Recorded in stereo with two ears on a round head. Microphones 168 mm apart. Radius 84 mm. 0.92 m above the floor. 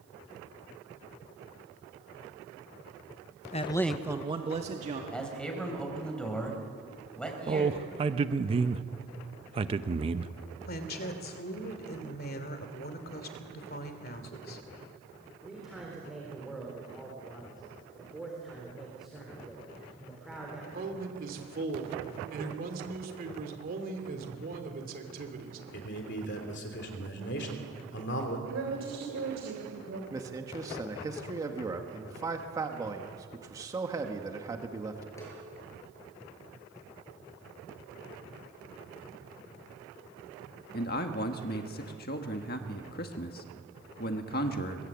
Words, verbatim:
At length, on one blessed jump, as Abram opened the door, wet ear. Oh, I didn't mean. I didn't mean. Planchettes fluid in the manner of one accustomed to fine houses. Three times it made the world with all the lights. The fourth time it made the stern with the proud. Parliament is full, and it runs newspapers only as one of its activities. It may be that with sufficient imagination, a novel. Misinterest and a history of Europe in five fat volumes, which was so heavy that it had to be left. And I once made six children happy at Christmas, when the conjurer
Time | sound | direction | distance
3.5 | a man speaking | 35° left (ahead or behind) | 0.9 m
5.1 | a man speaking | 5° left (ahead or behind) | 4.5 m
7.5 | a man speaking | 30° right (ahead or behind) | 0.9 m
10.7 | a woman speaking | 50° left (ahead or behind) | 2.5 m
15.4 | a man speaking | centre (ahead or behind) | 3.5 m
20.7 | a man speaking | 45° right (ahead or behind) | 3 m
25.7 | a man speaking | 60° left (ahead or behind) | 3 m
28.5 | a woman speaking | 70° right (ahead or behind) | 3.5 m
30.1 | a man speaking | 15° right (ahead or behind) | 1.7 m
35.2 | a snare drum | 15° left (ahead or behind) | 8 m
40.7 | a man speaking | 50° left (ahead or behind) | 1.6 m